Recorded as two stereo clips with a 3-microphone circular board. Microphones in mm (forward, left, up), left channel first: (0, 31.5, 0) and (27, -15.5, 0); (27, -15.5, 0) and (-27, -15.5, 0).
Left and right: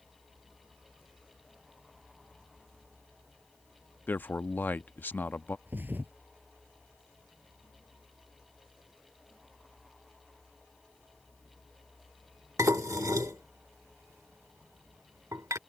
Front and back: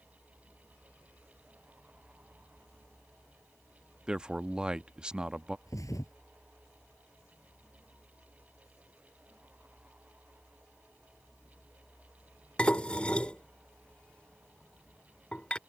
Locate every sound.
4.1 s a man speaking: 115° left
5.7 s a thud: 10° right
12.6 s dishes clattering: 70° right